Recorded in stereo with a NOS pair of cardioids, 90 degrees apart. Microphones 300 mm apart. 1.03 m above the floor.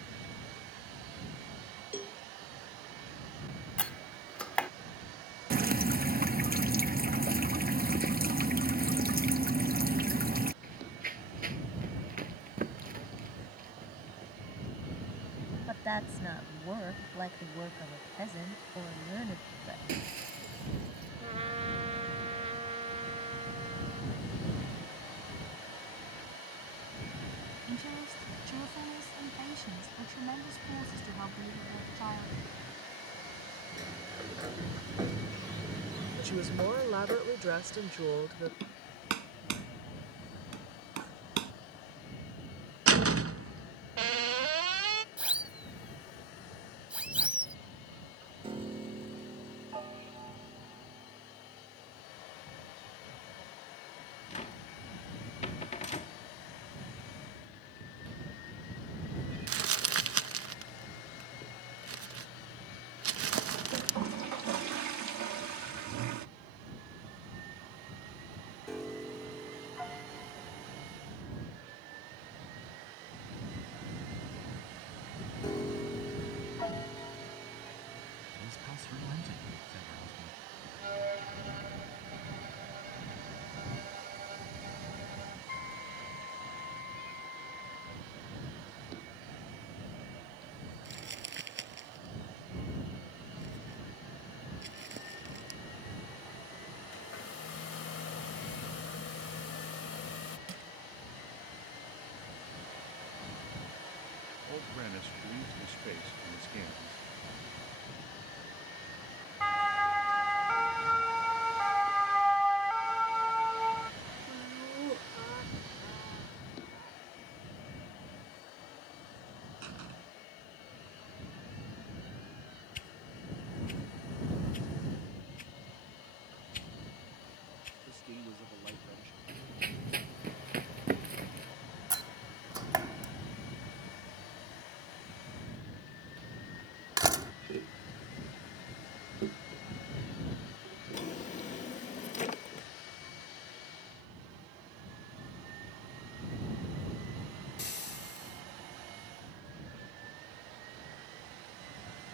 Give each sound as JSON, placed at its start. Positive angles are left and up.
{"t": 1.9, "sound": "a cowbell", "azimuth_deg": -5}
{"t": 3.8, "sound": "a door slam", "azimuth_deg": 5}
{"t": 5.5, "sound": "dripping", "azimuth_deg": -30}
{"t": 10.6, "sound": "running footsteps", "azimuth_deg": -30}
{"t": 15.7, "sound": "a woman speaking", "azimuth_deg": -10}
{"t": 19.9, "sound": "breaking glass", "azimuth_deg": -65}
{"t": 21.2, "sound": "a trumpet", "azimuth_deg": -20}
{"t": 27.7, "sound": "a woman speaking", "azimuth_deg": -65}
{"t": 33.8, "sound": "a sliding door", "azimuth_deg": -10}
{"t": 36.2, "sound": "a woman speaking", "azimuth_deg": -60}
{"t": 38.6, "sound": "hammering", "azimuth_deg": -65}
{"t": 42.9, "sound": "a door slam", "azimuth_deg": -50}
{"t": 45.2, "sound": "a siren", "azimuth_deg": -5}
{"t": 48.4, "sound": "a piano", "azimuth_deg": -15}
{"t": 54.3, "sound": "a cupboard door", "azimuth_deg": 25}
{"t": 59.5, "sound": "crumpling", "azimuth_deg": -50}
{"t": 63.7, "sound": "a toilet flushing", "azimuth_deg": -65}
{"t": 68.7, "sound": "a piano", "azimuth_deg": 0}
{"t": 75.4, "sound": "a piano", "azimuth_deg": 15}
{"t": 78.3, "sound": "a man speaking", "azimuth_deg": -60}
{"t": 80.8, "sound": "a violin", "azimuth_deg": -30}
{"t": 85.5, "sound": "a flute", "azimuth_deg": 35}
{"t": 90.8, "sound": "crumpling", "azimuth_deg": -35}
{"t": 96.9, "sound": "a hair dryer", "azimuth_deg": 50}
{"t": 100.5, "sound": "crushing", "azimuth_deg": -45}
{"t": 104.5, "sound": "a man speaking", "azimuth_deg": -70}
{"t": 109.4, "sound": "a siren", "azimuth_deg": 0}
{"t": 114.3, "sound": "laughter", "azimuth_deg": -60}
{"t": 119.6, "sound": "a door slam", "azimuth_deg": -70}
{"t": 122.8, "sound": "a whoosh", "azimuth_deg": 30}
{"t": 127.8, "sound": "a man speaking", "azimuth_deg": -70}
{"t": 129.3, "sound": "running footsteps", "azimuth_deg": -30}
{"t": 131.9, "sound": "a door slam", "azimuth_deg": -10}
{"t": 137.5, "sound": "tapping", "azimuth_deg": -60}
{"t": 140.9, "sound": "a drawer", "azimuth_deg": 25}
{"t": 147.6, "sound": "frying", "azimuth_deg": 35}